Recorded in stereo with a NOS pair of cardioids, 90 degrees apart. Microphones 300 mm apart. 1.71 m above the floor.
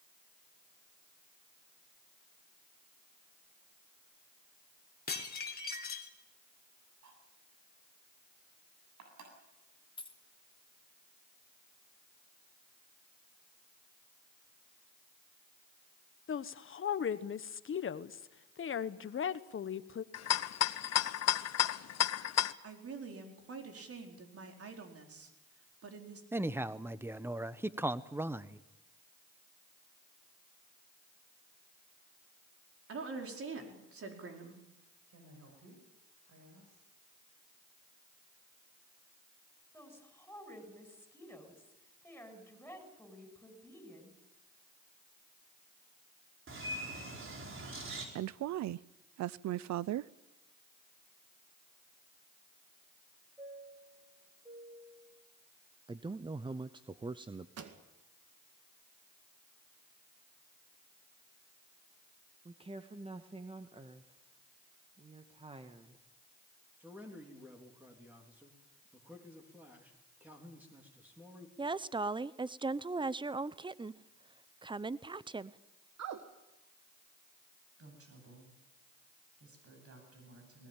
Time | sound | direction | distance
5.1 | dishes clattering | 30° left | 3 m
7.0 | cutlery clinking | 65° right | 7.5 m
10.0 | keys jangling | 15° left | 1.7 m
16.3 | a woman speaking | 45° left | 1.2 m
20.1 | a rattle | 55° left | 0.9 m
22.6 | a woman speaking | 50° right | 4.5 m
26.3 | a man speaking | 10° right | 1.0 m
32.9 | a woman speaking | 50° right | 5 m
35.1 | a woman speaking | 60° right | 7.5 m
39.7 | a woman speaking | 5° left | 7 m
46.5 | a bird | 40° right | 5 m
48.1 | a woman speaking | 65° right | 0.7 m
53.4 | a chime | 10° right | 3 m
55.9 | a man speaking | 15° right | 0.7 m
57.6 | a pop | 55° right | 2.5 m
62.5 | a woman speaking | 20° right | 1.6 m
66.8 | a man speaking | 5° right | 3.5 m
71.6 | a woman speaking | 15° right | 0.8 m
76.0 | a woman speaking | 60° right | 1.5 m
77.8 | a woman speaking | 50° right | 9.5 m